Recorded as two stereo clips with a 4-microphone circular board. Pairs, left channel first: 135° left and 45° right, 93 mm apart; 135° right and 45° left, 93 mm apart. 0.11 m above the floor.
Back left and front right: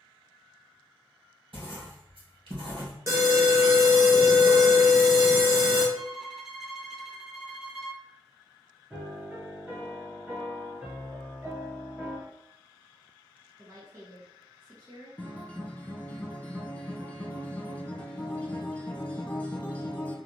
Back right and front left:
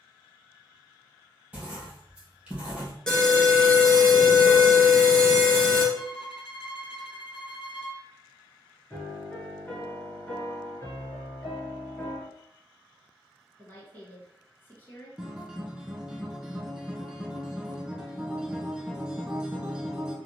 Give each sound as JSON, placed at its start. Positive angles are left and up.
{"t": 1.5, "sound": "writing", "azimuth_deg": -30, "distance_m": 1.9}
{"t": 3.1, "sound": "an alarm", "azimuth_deg": -60, "distance_m": 1.2}
{"t": 6.0, "sound": "a violin", "azimuth_deg": -130, "distance_m": 0.5}
{"t": 8.9, "sound": "a piano", "azimuth_deg": -95, "distance_m": 1.4}
{"t": 13.6, "sound": "a woman speaking", "azimuth_deg": -80, "distance_m": 1.5}
{"t": 15.2, "sound": "a guitar", "azimuth_deg": 110, "distance_m": 0.5}